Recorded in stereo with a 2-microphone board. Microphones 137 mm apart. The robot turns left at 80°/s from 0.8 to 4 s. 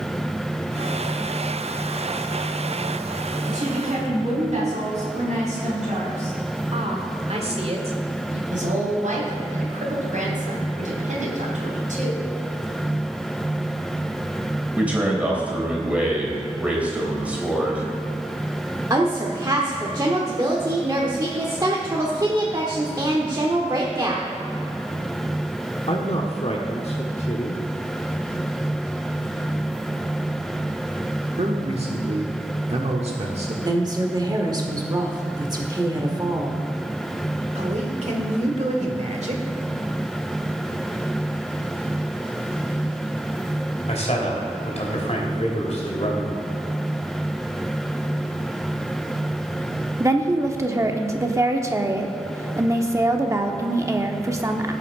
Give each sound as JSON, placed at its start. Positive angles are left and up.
{"t": 3.5, "sound": "a woman speaking", "azimuth_deg": -75, "distance_m": 5.0}
{"t": 6.7, "sound": "a woman speaking", "side_deg": -55, "distance_m": 1.8}
{"t": 8.5, "sound": "a woman speaking", "side_deg": -70, "distance_m": 3.5}
{"t": 14.8, "sound": "a man speaking", "side_deg": -10, "distance_m": 3.0}
{"t": 18.9, "sound": "a woman speaking", "side_deg": -30, "distance_m": 1.1}
{"t": 25.9, "sound": "a man speaking", "side_deg": 50, "distance_m": 1.2}
{"t": 31.4, "sound": "a man speaking", "side_deg": -55, "distance_m": 1.2}
{"t": 33.6, "sound": "a woman speaking", "side_deg": -30, "distance_m": 1.6}
{"t": 37.5, "sound": "a man speaking", "side_deg": -60, "distance_m": 1.6}
{"t": 43.9, "sound": "a man speaking", "side_deg": 55, "distance_m": 3.0}
{"t": 50.0, "sound": "a woman speaking", "side_deg": -25, "distance_m": 1.0}